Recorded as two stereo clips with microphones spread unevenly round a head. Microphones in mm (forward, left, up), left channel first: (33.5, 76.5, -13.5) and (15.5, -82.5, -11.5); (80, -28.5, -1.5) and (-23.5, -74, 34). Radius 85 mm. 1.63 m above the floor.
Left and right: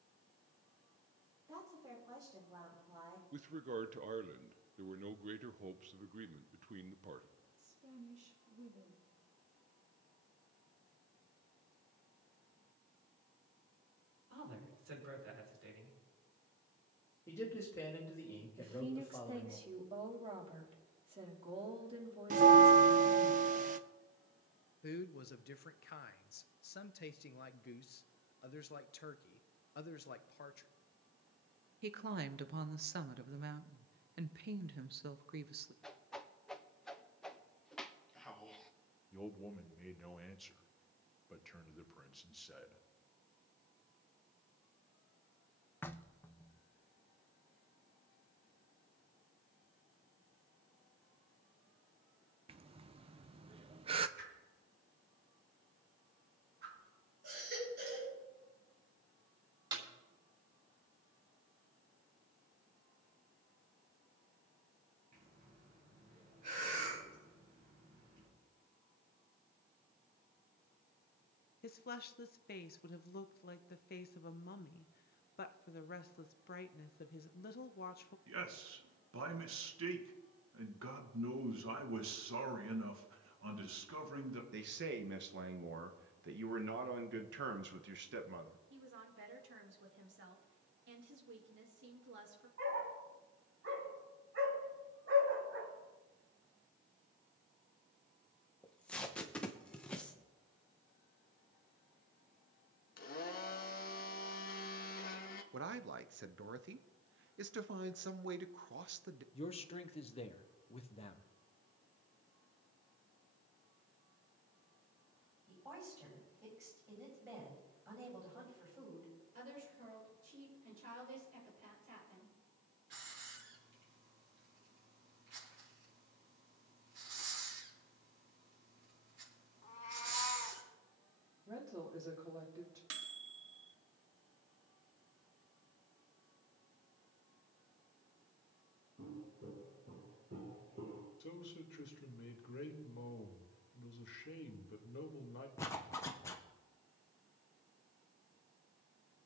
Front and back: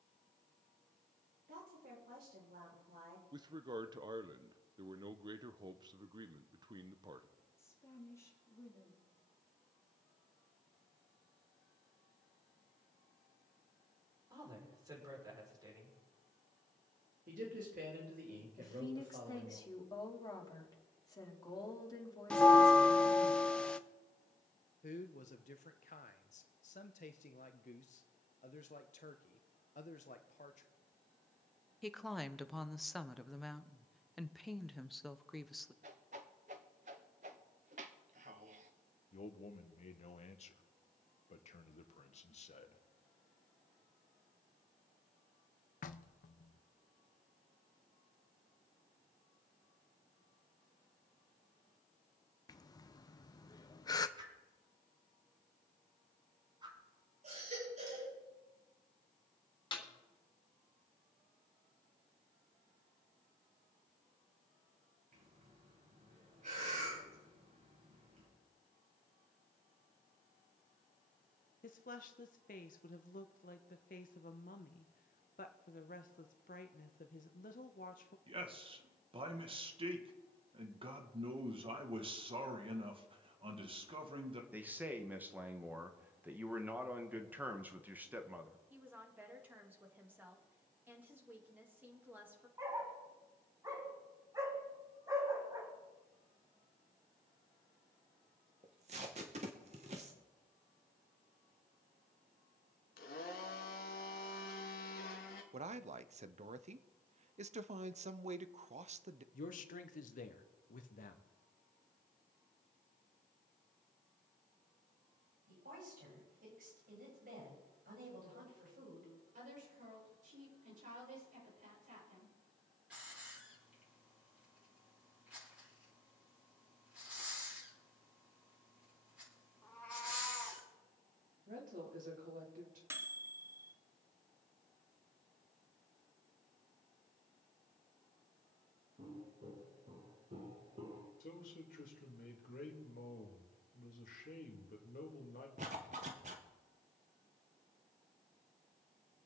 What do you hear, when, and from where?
1.5 s a woman speaking: 170° right, 3.5 m; by 3.2 s 165° right, 4.5 m
3.3 s a man speaking: 130° right, 0.7 m
7.6 s a woman speaking: 50° right, 3 m
14.3 s a woman speaking: 95° right, 5 m
17.3 s a man speaking: 160° left, 2.5 m
18.6 s a woman speaking: 40° right, 3 m
22.3 s a bell: 70° right, 0.7 m
24.8 s a man speaking: 80° left, 0.7 m
31.8 s a woman speaking: 70° right, 0.9 m
35.8 s a whoosh: 170° left, 0.6 m
39.1 s a man speaking: 5° right, 1.5 m
45.8 s knocking: 5° left, 0.8 m
52.5 s breathing: 40° right, 0.7 m
54.2 s a whoosh: 115° right, 3.5 m
57.2 s a baby crying: 135° right, 8 m
59.7 s a snare drum: 30° right, 3.5 m
65.1 s breathing: 145° right, 8.5 m
71.6 s a woman speaking: 70° left, 0.8 m
78.3 s a man speaking: 110° right, 2 m
84.5 s a man speaking: 85° right, 1.3 m
88.7 s a woman speaking: 80° right, 3 m
92.6 s a dog barking: 100° right, 4 m
98.6 s tape being pulled: 170° left, 1.1 m
103.0 s a blender: 60° left, 1.3 m
105.5 s a man speaking: 130° right, 0.7 m
109.3 s a man speaking: 25° left, 1.2 m
115.5 s a woman speaking: 170° right, 8.5 m
119.3 s a woman speaking: 145° right, 8 m
122.9 s a hiss: 80° right, 5 m
129.6 s a cat meowing: 120° left, 2 m
131.5 s a woman speaking: 170° right, 2.5 m
132.9 s a microwave: 90° right, 1.2 m
139.0 s footsteps: 130° right, 6 m; by 141.1 s 145° right, 3.5 m
141.2 s a man speaking: 60° left, 2 m
145.6 s a zipper: 160° left, 1.0 m